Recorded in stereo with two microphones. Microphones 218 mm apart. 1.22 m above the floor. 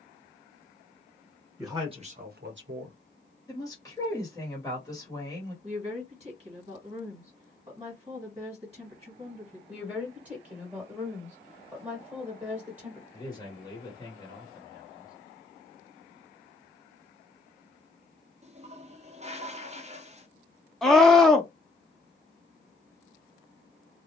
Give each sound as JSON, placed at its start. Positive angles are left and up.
{"t": 1.6, "sound": "a man speaking", "side_deg": -15, "distance_m": 1.5}
{"t": 3.5, "sound": "a woman speaking", "side_deg": 15, "distance_m": 1.1}
{"t": 5.6, "sound": "a woman speaking", "side_deg": -20, "distance_m": 1.4}
{"t": 9.7, "sound": "a woman speaking", "side_deg": -5, "distance_m": 1.3}
{"t": 13.1, "sound": "a man speaking", "side_deg": 15, "distance_m": 1.1}
{"t": 18.4, "sound": "a toilet flushing", "side_deg": -30, "distance_m": 0.5}
{"t": 20.8, "sound": "a scream", "side_deg": 0, "distance_m": 0.5}